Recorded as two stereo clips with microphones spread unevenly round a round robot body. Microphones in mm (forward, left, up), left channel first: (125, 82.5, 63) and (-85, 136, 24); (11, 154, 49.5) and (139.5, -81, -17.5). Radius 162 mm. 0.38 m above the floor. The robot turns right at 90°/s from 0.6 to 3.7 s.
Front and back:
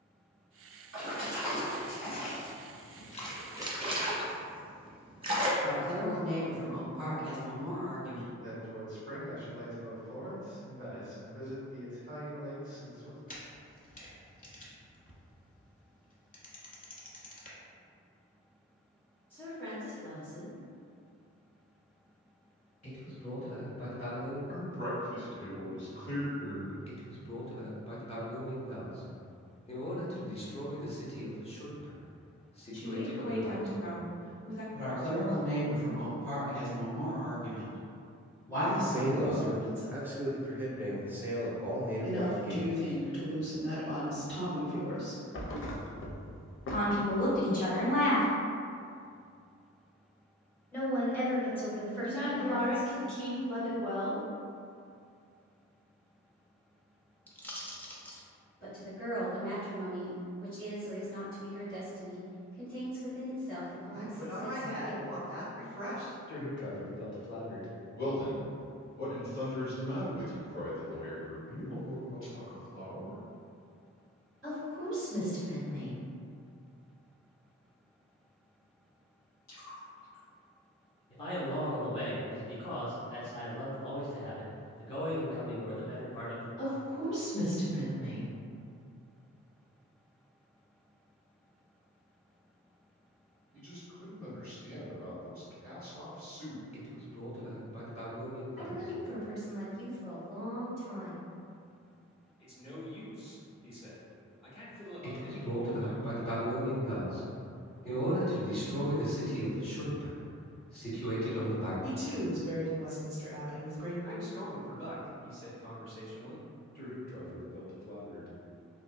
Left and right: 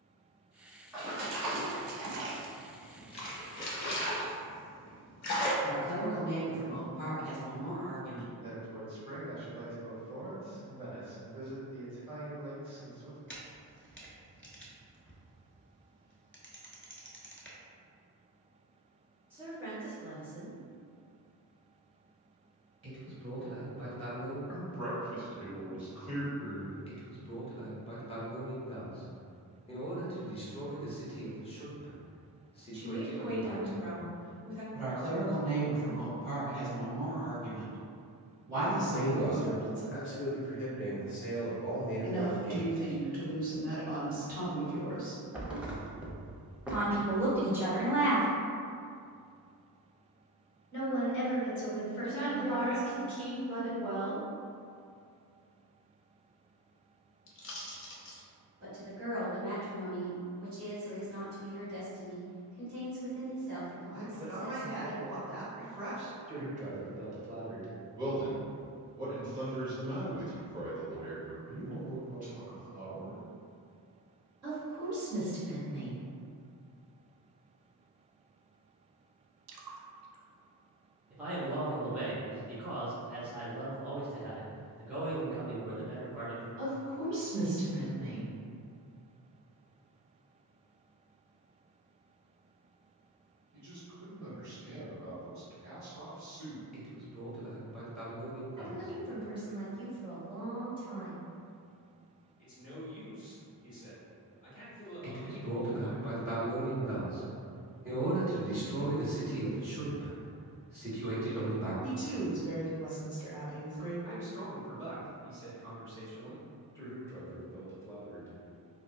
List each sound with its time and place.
0.9 s a splash: 150° right, 0.8 m; by 5.5 s 95° left, 0.8 m
5.6 s a woman speaking: 110° left, 1.3 m
8.4 s a man speaking: 90° right, 1.1 m
13.3 s a camera shutter: 35° left, 0.9 m
19.3 s a woman speaking: 105° right, 1.0 m
22.8 s a man speaking: 75° right, 2.0 m
24.5 s a man speaking: 10° left, 1.8 m
26.9 s a man speaking: 45° left, 0.9 m
32.7 s a woman speaking: 10° right, 2.0 m
34.7 s a woman speaking: 105° right, 1.3 m
38.8 s a man speaking: 120° left, 0.8 m
42.0 s a woman speaking: 35° right, 1.4 m
45.3 s a thud: 25° left, 0.6 m
46.7 s a woman speaking: 25° right, 0.9 m
50.7 s a woman speaking: 75° left, 1.4 m
52.0 s a woman speaking: 120° right, 1.0 m
57.3 s a pop: 75° left, 0.7 m
58.6 s a woman speaking: 80° right, 1.7 m
63.9 s a man speaking: 135° right, 1.4 m
66.3 s a man speaking: 30° right, 1.0 m
68.0 s a man speaking: 25° right, 1.3 m
71.5 s a man speaking: 20° right, 1.9 m
74.4 s a woman speaking: 115° right, 1.9 m
79.5 s a splash: 55° right, 0.6 m
81.1 s a man speaking: 65° right, 0.8 m
86.6 s a woman speaking: 65° right, 1.7 m
93.5 s a man speaking: 95° right, 2.0 m
96.7 s a man speaking: 15° right, 0.9 m
98.6 s a woman speaking: 65° right, 1.6 m
102.4 s a man speaking: 60° left, 1.4 m
105.0 s a man speaking: 50° right, 1.5 m
111.8 s a woman speaking: 170° right, 1.3 m
114.0 s a man speaking: 150° right, 1.9 m
116.8 s a man speaking: 30° left, 1.2 m